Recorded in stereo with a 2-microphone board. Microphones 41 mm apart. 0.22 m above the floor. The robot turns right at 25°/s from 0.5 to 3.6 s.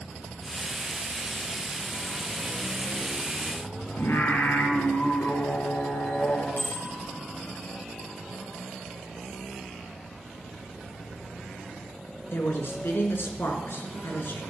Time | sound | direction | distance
4.0 | singing | 65° left (ahead or behind) | 4.5 m
6.6 | a bicycle bell | 50° left (ahead or behind) | 5.5 m
12.3 | a woman speaking | 65° left (ahead or behind) | 3 m